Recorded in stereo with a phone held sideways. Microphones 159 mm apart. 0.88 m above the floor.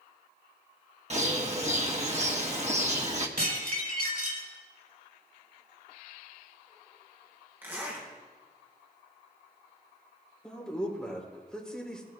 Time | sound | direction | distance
1.1 | a bird | 45° right (ahead or behind) | 1.4 m
3.4 | dishes clattering | 85° right | 4 m
7.6 | a zipper | 15° right (ahead or behind) | 4.5 m
10.4 | a man speaking | 5° left (ahead or behind) | 3.5 m